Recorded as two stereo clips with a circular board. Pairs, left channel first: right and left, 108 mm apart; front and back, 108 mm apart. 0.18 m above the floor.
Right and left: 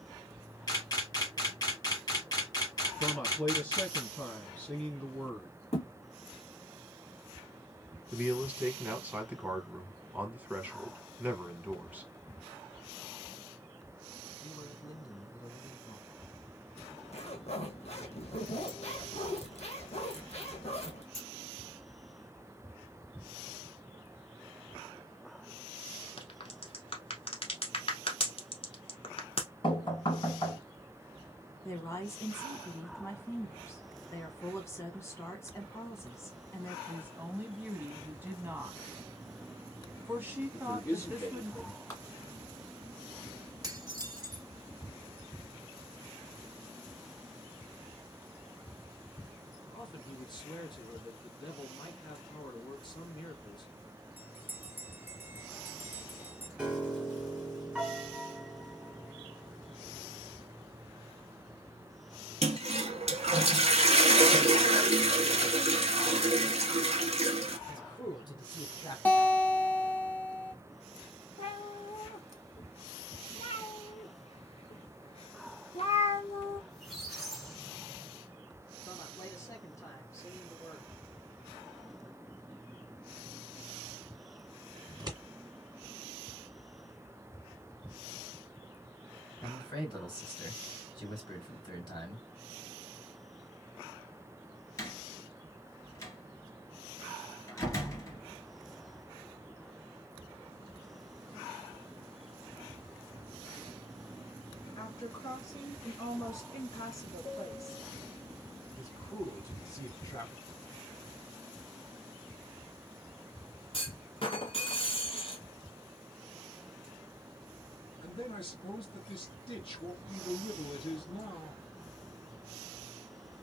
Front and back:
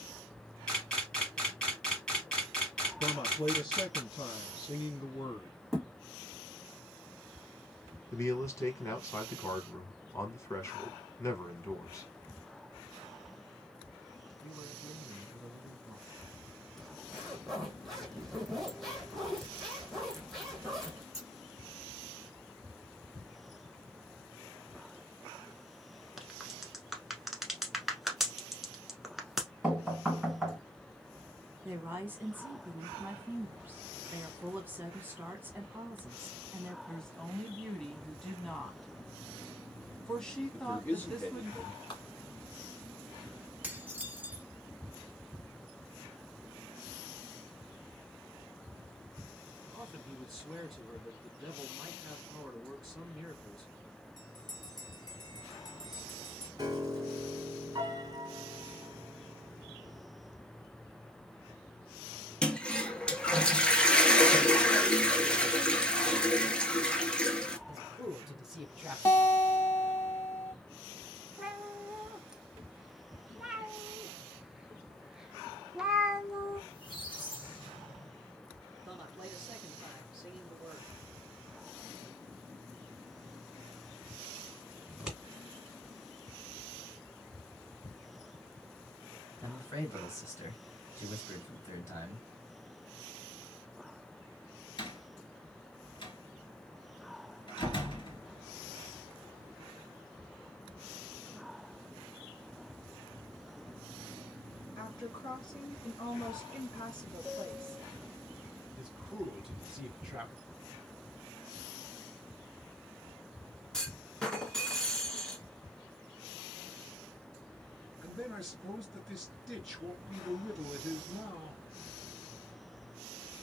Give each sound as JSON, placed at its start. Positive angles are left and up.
{"t": 0.7, "sound": "a camera shutter", "azimuth_deg": -75, "distance_m": 1.6}
{"t": 3.0, "sound": "a man speaking", "azimuth_deg": -25, "distance_m": 1.7}
{"t": 5.7, "sound": "a thud", "azimuth_deg": -90, "distance_m": 1.6}
{"t": 8.1, "sound": "a man speaking", "azimuth_deg": 30, "distance_m": 1.1}
{"t": 14.4, "sound": "a man speaking", "azimuth_deg": -105, "distance_m": 1.5}
{"t": 16.8, "sound": "a zipper", "azimuth_deg": -85, "distance_m": 1.4}
{"t": 21.1, "sound": "scissors", "azimuth_deg": -55, "distance_m": 2.0}
{"t": 26.2, "sound": "a crack", "azimuth_deg": -90, "distance_m": 0.9}
{"t": 29.6, "sound": "knocking", "azimuth_deg": -90, "distance_m": 1.9}
{"t": 31.6, "sound": "a woman speaking", "azimuth_deg": -125, "distance_m": 1.2}
{"t": 36.9, "sound": "a woman speaking", "azimuth_deg": 70, "distance_m": 1.0}
{"t": 40.5, "sound": "a man speaking", "azimuth_deg": -55, "distance_m": 1.2}
{"t": 41.9, "sound": "a clap", "azimuth_deg": -40, "distance_m": 2.5}
{"t": 43.6, "sound": "dishes clattering", "azimuth_deg": 110, "distance_m": 0.9}
{"t": 49.7, "sound": "a man speaking", "azimuth_deg": -85, "distance_m": 2.0}
{"t": 54.2, "sound": "a bell", "azimuth_deg": 25, "distance_m": 0.9}
{"t": 56.6, "sound": "a piano", "azimuth_deg": 165, "distance_m": 1.3}
{"t": 62.4, "sound": "a toilet flushing", "azimuth_deg": 80, "distance_m": 0.6}
{"t": 67.7, "sound": "a man speaking", "azimuth_deg": -95, "distance_m": 1.3}
{"t": 69.0, "sound": "a guitar", "azimuth_deg": -35, "distance_m": 1.0}
{"t": 71.4, "sound": "a cat meowing", "azimuth_deg": -95, "distance_m": 0.6}
{"t": 76.7, "sound": "a squeak", "azimuth_deg": -5, "distance_m": 1.4}
{"t": 78.8, "sound": "a man speaking", "azimuth_deg": -105, "distance_m": 1.7}
{"t": 84.9, "sound": "scissors", "azimuth_deg": 100, "distance_m": 1.7}
{"t": 89.4, "sound": "a man speaking", "azimuth_deg": -55, "distance_m": 2.5}
{"t": 94.8, "sound": "a door slam", "azimuth_deg": -35, "distance_m": 2.5}
{"t": 104.8, "sound": "a woman speaking", "azimuth_deg": -40, "distance_m": 2.5}
{"t": 107.2, "sound": "a piano", "azimuth_deg": -80, "distance_m": 0.9}
{"t": 108.8, "sound": "a man speaking", "azimuth_deg": -100, "distance_m": 1.3}
{"t": 113.7, "sound": "a clunk", "azimuth_deg": -80, "distance_m": 1.1}
{"t": 118.0, "sound": "a man speaking", "azimuth_deg": -85, "distance_m": 2.5}